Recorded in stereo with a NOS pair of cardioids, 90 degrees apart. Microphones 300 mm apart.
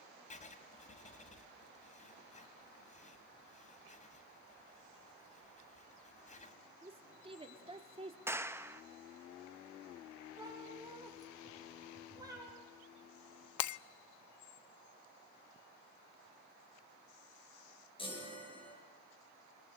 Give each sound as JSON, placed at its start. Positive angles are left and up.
{"t": 0.3, "sound": "writing", "azimuth_deg": 25, "distance_m": 2.5}
{"t": 6.8, "sound": "a woman speaking", "azimuth_deg": -20, "distance_m": 3.0}
{"t": 8.3, "sound": "a clap", "azimuth_deg": -10, "distance_m": 1.1}
{"t": 10.4, "sound": "a cat meowing", "azimuth_deg": -10, "distance_m": 5.5}
{"t": 13.6, "sound": "breaking glass", "azimuth_deg": 70, "distance_m": 0.7}
{"t": 18.0, "sound": "a chime", "azimuth_deg": 15, "distance_m": 9.0}